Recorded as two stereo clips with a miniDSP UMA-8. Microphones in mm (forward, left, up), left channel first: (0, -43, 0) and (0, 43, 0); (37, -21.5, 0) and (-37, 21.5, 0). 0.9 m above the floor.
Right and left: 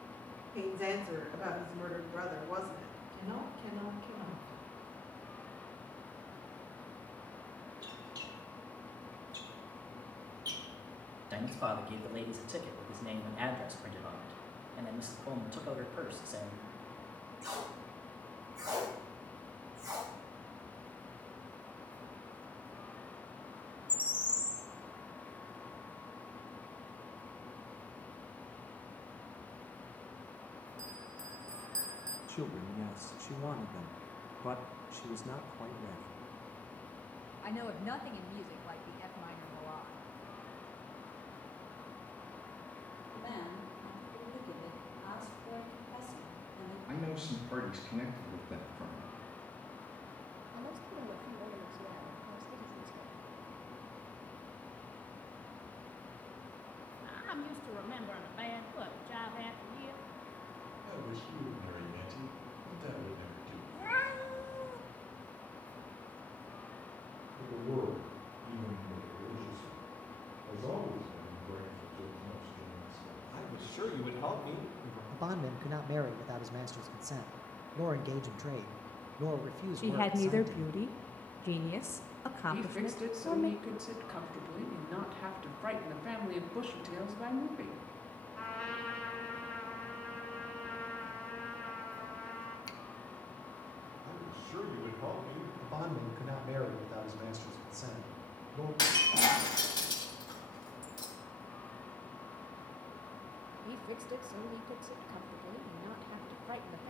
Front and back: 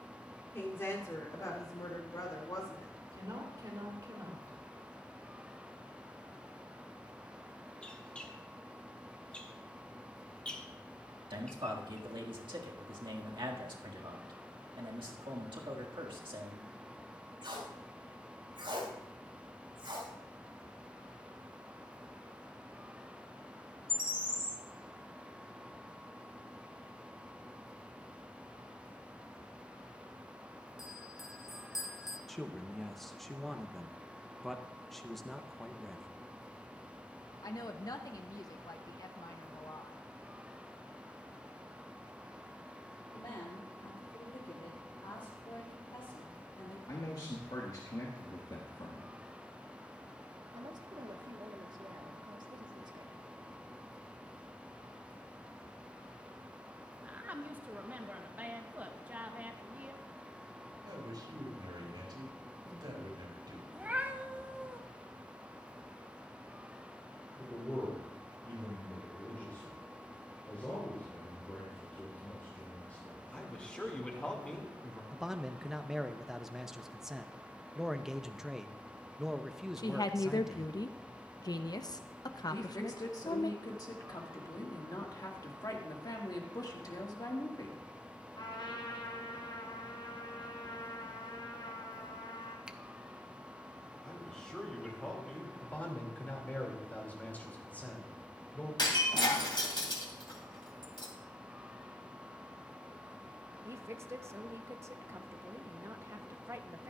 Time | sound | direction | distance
0.6 | a woman speaking | 30° left | 2.5 m
3.1 | a woman speaking | 105° left | 3 m
7.8 | a squeak | 50° left | 0.9 m
11.3 | a man speaking | 155° left | 1.7 m
17.4 | tape being pulled | 130° left | 5 m
23.9 | a bird | 160° left | 1.4 m
30.8 | a bell | 65° left | 0.9 m
32.3 | a man speaking | 115° right | 0.6 m
37.4 | a woman speaking | 40° right | 0.7 m
43.1 | a woman speaking | 45° right | 4.5 m
46.9 | a man speaking | 10° left | 1.5 m
50.5 | a woman speaking | 115° left | 1.2 m
57.0 | a woman speaking | 150° right | 1.0 m
60.8 | a man speaking | 115° left | 4.5 m
63.7 | a cat meowing | 145° right | 0.9 m
67.4 | a man speaking | 40° left | 3.5 m
73.3 | a man speaking | 105° right | 1.7 m
75.1 | a man speaking | 70° left | 0.5 m
79.8 | a woman speaking | 40° right | 0.6 m
82.5 | a woman speaking | 10° left | 1.7 m
88.4 | a trumpet | 15° right | 1.9 m
92.7 | a finger snap | 130° right | 0.6 m
94.0 | a man speaking | 50° left | 3.5 m
95.6 | a man speaking | 40° left | 2.5 m
98.8 | breaking glass | 55° right | 2 m
103.7 | a woman speaking | 100° left | 0.8 m